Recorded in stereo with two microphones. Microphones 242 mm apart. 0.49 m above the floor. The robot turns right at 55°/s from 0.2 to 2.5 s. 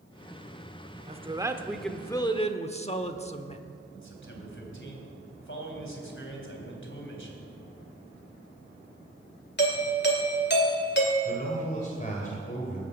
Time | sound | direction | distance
1.1 | a man speaking | 40° right | 0.9 m
3.9 | a man speaking | 55° left (ahead or behind) | 3 m
9.6 | a doorbell | 45° left (ahead or behind) | 2 m
11.2 | a man speaking | 35° left (ahead or behind) | 2 m